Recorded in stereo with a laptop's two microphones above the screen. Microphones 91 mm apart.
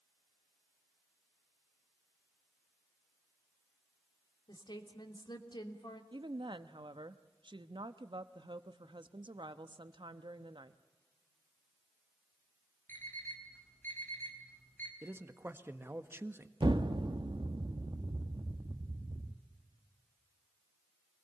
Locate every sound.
4.5 s a woman speaking: 55° left (ahead or behind), 3 m
6.1 s a woman speaking: 60° right (ahead or behind), 0.9 m
12.9 s an alarm clock: 25° left (ahead or behind), 4 m
15.0 s a man speaking: 25° right (ahead or behind), 1.4 m
16.6 s an explosion: 55° right (ahead or behind), 1.3 m